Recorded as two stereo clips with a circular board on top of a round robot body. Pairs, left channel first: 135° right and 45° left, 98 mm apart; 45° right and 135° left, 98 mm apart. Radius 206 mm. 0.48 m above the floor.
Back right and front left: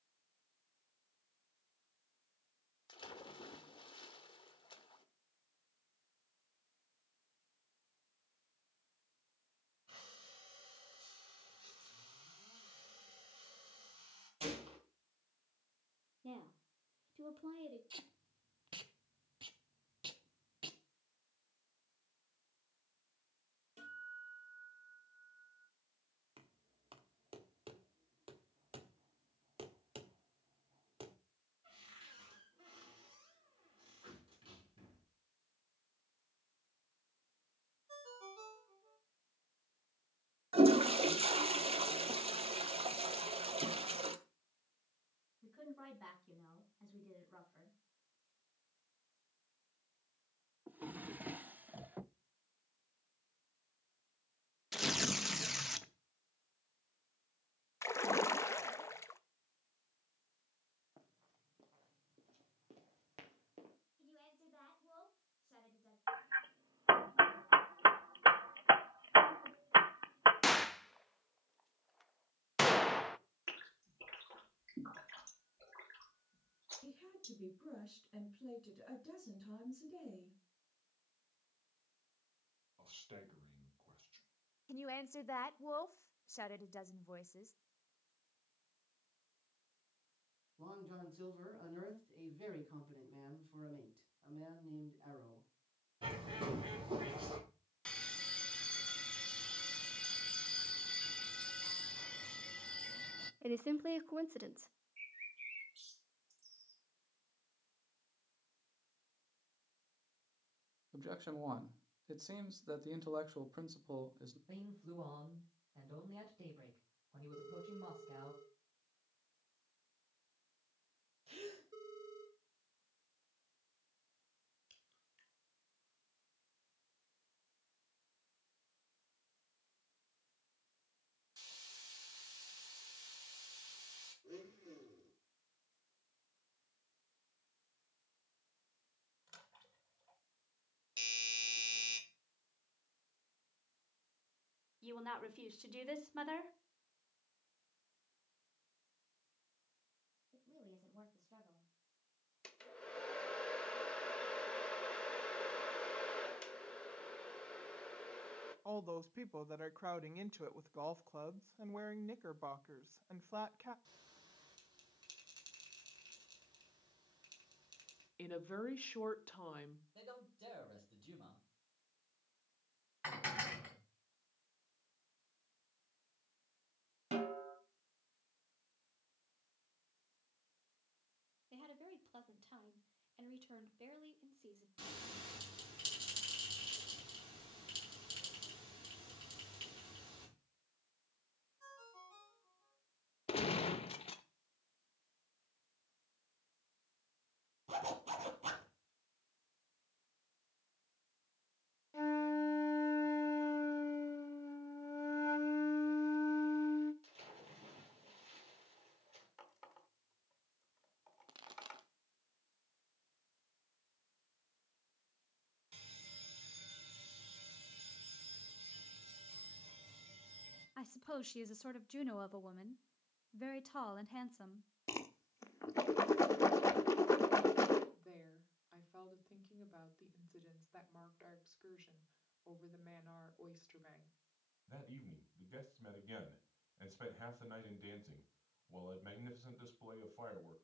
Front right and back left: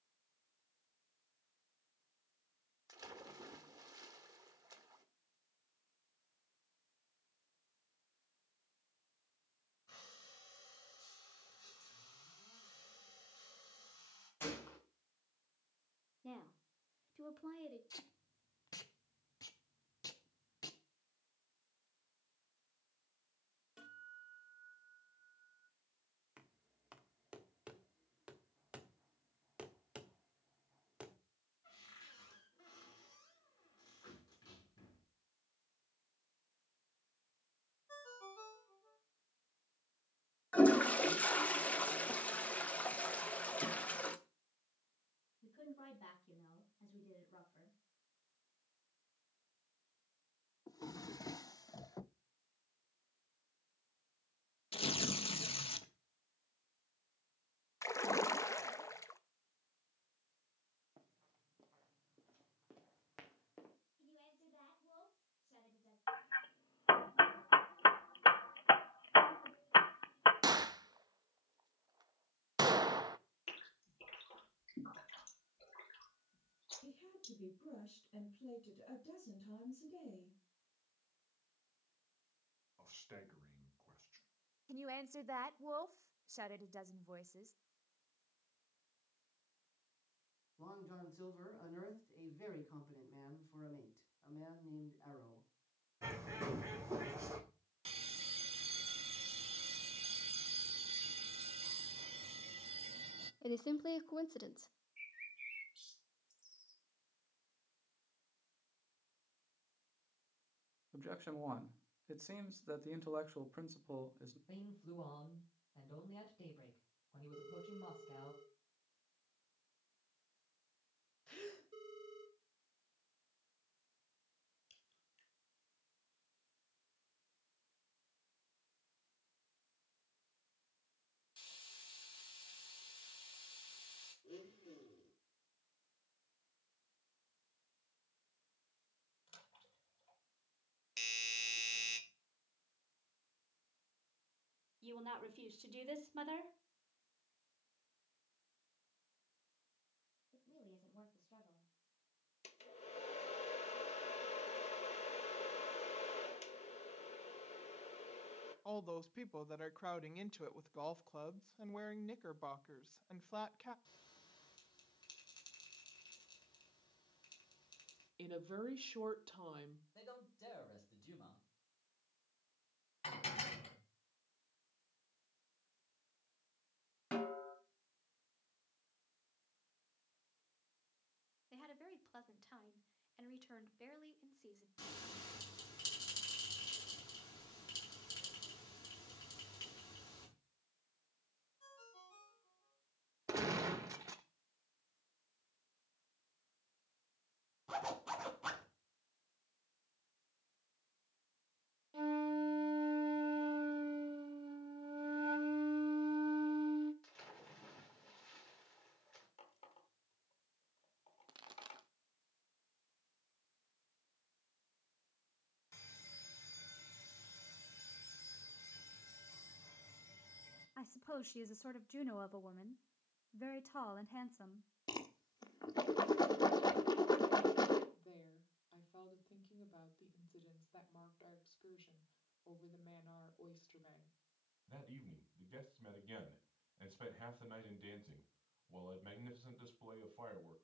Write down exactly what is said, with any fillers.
Now, to apply it, we couldn't ride back, you know, as we did it rougher. Can you answer that, Wolf? Shouted Detective. It had to be brushed and plated a dozen times a day. A staggering question. Can you answer that, Wolf? Shouted a dozen voices. Long John Silver unearthed a very competent man for a mate, a man named Arrow. It is simply a coincidence. Objection one. It seems that the intellectual principle is... The plane flew on, and only at daybreak, when he was approaching Moscow... You will not refuse to do this, Mother? It really isn't worth the struggle. All those people that are crowding into it with golf clubs and wearing knickerbockers and flat caps. In a very short time, they don't dare arrest the Duma. They had a very pleasant time and returned barely in season. I suppose she is a sort of Juno of a woman, very tall and handsome. There, I fell to thinking about the incidents that marked our excursion over the Mannar oyster bank. That evening, the guests met again and spent half the night in dancing, while a magnificent display of fireworks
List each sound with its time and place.
2.9 s a splash: 175° right, 1.4 m
9.9 s breathing: 10° left, 5 m
14.4 s a gunshot: 25° left, 3.5 m
16.2 s a woman speaking: 50° left, 1.9 m
17.9 s tape being pulled: 10° left, 1.0 m
23.8 s a guitar: 50° left, 3 m
26.4 s knocking: 55° left, 1.6 m
31.6 s a cupboard door: 10° left, 5 m
37.9 s a ringtone: 25° left, 2.5 m
40.5 s a toilet flushing: 30° left, 1.0 m
45.4 s a woman speaking: 35° right, 5 m
50.7 s a drawer: 20° right, 0.5 m
54.7 s tearing paper: 40° right, 1.0 m
57.8 s a splash: 85° right, 0.8 m
61.0 s running footsteps: 105° left, 1.5 m; by 63.8 s 35° left, 1.7 m
64.0 s a woman speaking: 45° right, 3.5 m
66.1 s hammering: straight ahead, 0.8 m
70.4 s a gunshot: 135° left, 0.7 m
73.5 s a gasp: 20° right, 5.5 m
76.8 s a woman speaking: 40° right, 4.5 m
82.8 s a man speaking: 70° left, 2.5 m
84.7 s a woman speaking: straight behind, 0.8 m
90.6 s a man speaking: 20° left, 4.5 m
96.0 s a bird: 75° left, 2.5 m
97.8 s a bell: 145° left, 0.5 m
103.4 s a woman speaking: 15° right, 0.8 m
105.0 s a bird: 55° left, 1.7 m
110.9 s a man speaking: 80° left, 1.6 m
114.5 s a man speaking: straight ahead, 4.5 m
117.3 s a phone ringing: 95° left, 3 m
121.3 s a gasp: 35° left, 3 m
124.7 s a crack: 35° right, 3.5 m
131.4 s frying: 5° right, 3.5 m
134.2 s a blender: 10° right, 5.5 m
139.3 s a splash: 5° right, 6 m
141.0 s a doorbell: 45° left, 2.5 m
144.8 s a woman speaking: 125° left, 2.0 m
150.3 s a woman speaking: straight ahead, 5.5 m
152.4 s a hair dryer: 55° right, 0.8 m
158.7 s a woman speaking: 30° left, 0.8 m
163.8 s a bell: straight ahead, 2.5 m
168.2 s a woman speaking: 150° left, 1.4 m
169.9 s a man speaking: 15° left, 5 m
173.0 s dishes clattering: 30° right, 3 m
177.1 s a snare drum: 35° left, 2.5 m
181.5 s a woman speaking: 45° left, 2.0 m
184.8 s a bell: 10° left, 5 m
191.6 s a ringtone: 15° right, 5.5 m
193.3 s a gunshot: 165° right, 0.5 m
197.7 s a zipper: 50° left, 1.6 m
201.9 s a flute: 165° left, 1.2 m
207.0 s a splash: 40° left, 3.5 m
209.4 s a running tap: 40° right, 2.5 m
211.3 s a pop: 90° left, 0.6 m
215.7 s a bell: 20° left, 0.9 m
220.8 s a woman speaking: 55° right, 1.0 m
224.9 s a whoosh: 80° right, 1.2 m
227.9 s a woman speaking: 35° right, 2.5 m
234.7 s a man speaking: 100° left, 5 m